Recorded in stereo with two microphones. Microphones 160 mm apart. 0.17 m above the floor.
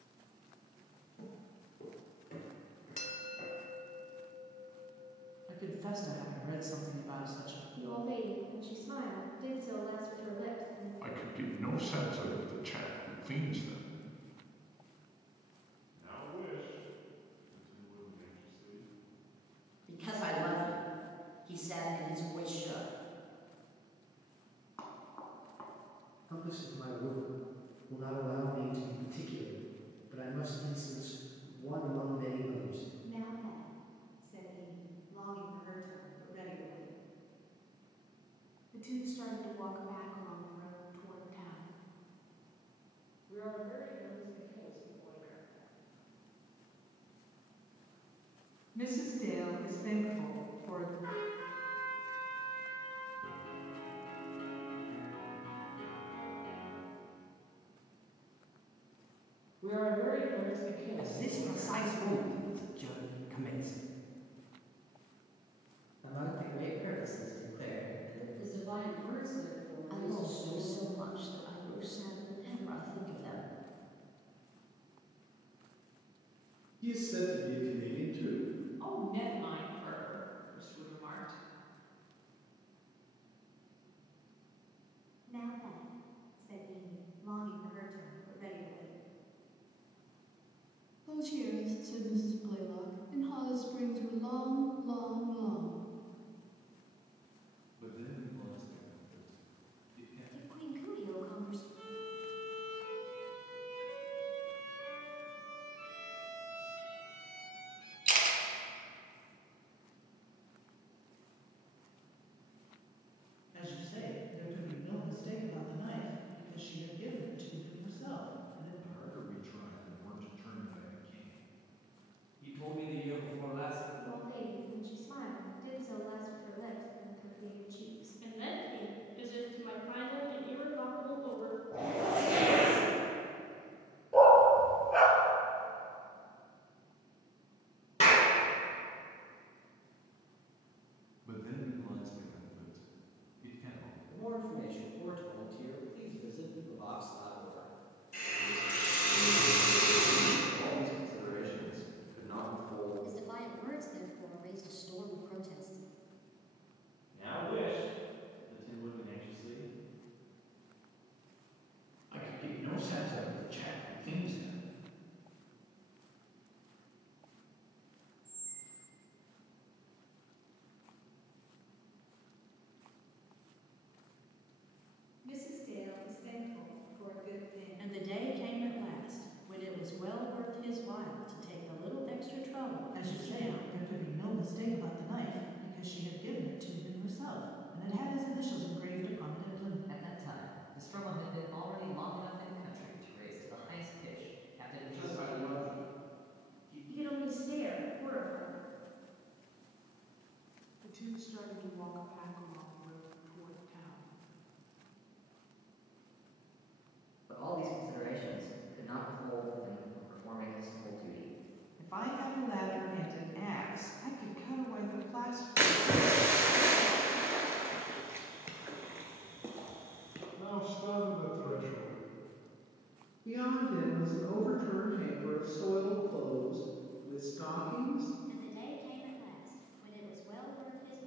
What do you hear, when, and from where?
1.2 s footsteps: 80° left, 2 m; by 3.5 s 45° left (ahead or behind), 5 m
3.0 s a bell: 55° left (ahead or behind), 0.6 m
5.5 s a woman speaking: 25° right (ahead or behind), 1.1 m
7.8 s a woman speaking: 30° right (ahead or behind), 1.5 m
11.0 s a man speaking: centre (ahead or behind), 1.0 m
15.9 s a man speaking: 35° right (ahead or behind), 1.4 m
19.9 s a woman speaking: 5° right (ahead or behind), 1.8 m
24.8 s knocking: 15° left (ahead or behind), 0.9 m
26.3 s a man speaking: 15° left (ahead or behind), 1.7 m
33.0 s a woman speaking: 55° left (ahead or behind), 2 m
38.7 s a woman speaking: 15° left (ahead or behind), 1.3 m
43.3 s a woman speaking: 15° left (ahead or behind), 1.8 m
48.8 s a woman speaking: 10° left (ahead or behind), 1.3 m
51.0 s a trumpet: 20° right (ahead or behind), 1.7 m
53.2 s a piano: 35° left (ahead or behind), 1.1 m
59.6 s a woman speaking: 45° right (ahead or behind), 1.5 m
61.0 s a man speaking: 10° left (ahead or behind), 1.1 m
66.0 s a man speaking: 45° left (ahead or behind), 1.9 m
68.4 s a woman speaking: 30° right (ahead or behind), 1.5 m
69.9 s a man speaking: centre (ahead or behind), 1.5 m
76.8 s a man speaking: 25° right (ahead or behind), 1.9 m
78.8 s a woman speaking: 30° right (ahead or behind), 1.8 m
85.3 s a woman speaking: 10° right (ahead or behind), 1.3 m
91.1 s a woman speaking: centre (ahead or behind), 1.1 m
97.8 s a man speaking: 45° right (ahead or behind), 1.9 m
100.3 s a woman speaking: centre (ahead or behind), 1.0 m
101.8 s a violin: 5° right (ahead or behind), 1.1 m
108.1 s a camera shutter: 55° right (ahead or behind), 0.6 m
113.5 s a woman speaking: 50° left (ahead or behind), 2 m
118.8 s a man speaking: 5° left (ahead or behind), 1.3 m
122.4 s a man speaking: 15° left (ahead or behind), 1.5 m
124.0 s a woman speaking: 20° left (ahead or behind), 1.4 m
128.2 s a woman speaking: 45° left (ahead or behind), 1.4 m
131.7 s a zipper: 10° right (ahead or behind), 2 m
134.1 s a dog barking: 5° left (ahead or behind), 0.9 m
138.0 s a clap: 45° left (ahead or behind), 1.9 m
141.2 s a man speaking: 20° right (ahead or behind), 1.0 m
144.1 s a man speaking: 35° left (ahead or behind), 1.6 m
148.1 s a hiss: 60° left (ahead or behind), 1.5 m
150.4 s a man speaking: 40° right (ahead or behind), 1.5 m
153.0 s a woman speaking: centre (ahead or behind), 1.0 m
157.1 s a man speaking: 45° left (ahead or behind), 2 m
162.1 s a man speaking: 50° right (ahead or behind), 2.5 m
168.2 s a squeak: 20° right (ahead or behind), 1.1 m
175.2 s a woman speaking: 45° right (ahead or behind), 1.8 m
177.8 s a woman speaking: 5° right (ahead or behind), 1.2 m
182.9 s a woman speaking: 20° right (ahead or behind), 1.2 m
189.9 s a man speaking: 20° right (ahead or behind), 1.1 m
194.8 s a woman speaking: 30° right (ahead or behind), 1.6 m
196.9 s a woman speaking: 15° right (ahead or behind), 1.9 m
200.8 s a woman speaking: centre (ahead or behind), 1.5 m
207.3 s a man speaking: 30° left (ahead or behind), 2.0 m
211.8 s a woman speaking: 15° left (ahead or behind), 1.0 m
215.6 s a splash: 15° right (ahead or behind), 0.6 m
220.4 s a man speaking: 40° left (ahead or behind), 1.4 m
223.2 s a woman speaking: 25° left (ahead or behind), 2 m
228.3 s a woman speaking: 15° left (ahead or behind), 1.1 m